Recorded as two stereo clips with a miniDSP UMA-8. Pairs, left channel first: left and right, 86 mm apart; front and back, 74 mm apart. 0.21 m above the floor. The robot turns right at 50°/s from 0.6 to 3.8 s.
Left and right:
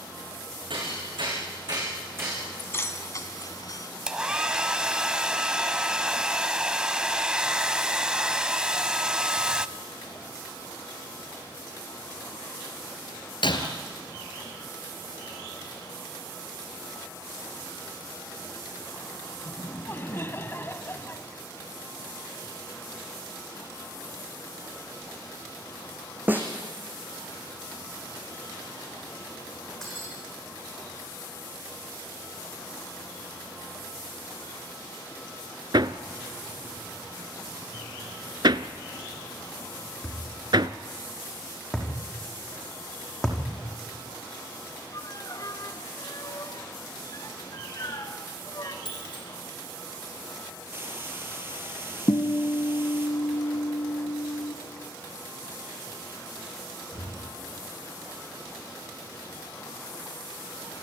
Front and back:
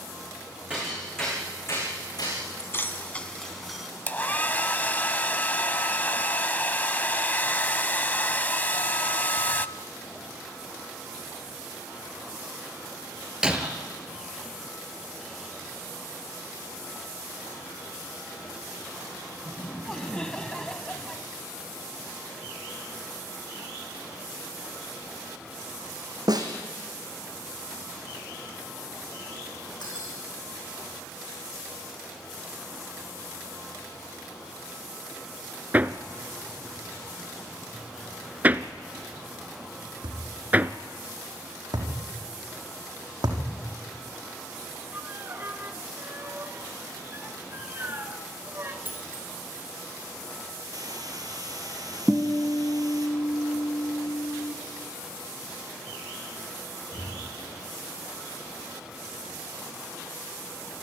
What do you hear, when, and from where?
0.7 s hammering: 105° right, 7.5 m; by 2.4 s 20° right, 7.5 m
2.6 s keys jangling: 35° left, 1.2 m; by 3.9 s 95° left, 1.2 m
4.1 s a hair dryer: 25° right, 0.5 m
13.4 s breaking glass: 100° left, 2.5 m
19.4 s laughter: 65° left, 1.2 m
26.3 s a snare drum: 160° right, 2.5 m
29.8 s breaking glass: 5° left, 6.5 m
35.7 s hammering: 115° right, 0.7 m
40.0 s a thud: straight behind, 5 m
44.9 s a violin: 130° left, 1.5 m
48.9 s a dropped coin: 115° left, 3.5 m
50.7 s a hiss: 155° right, 2.5 m
52.1 s a guitar: 85° left, 1.9 m
56.9 s an explosion: 40° right, 6 m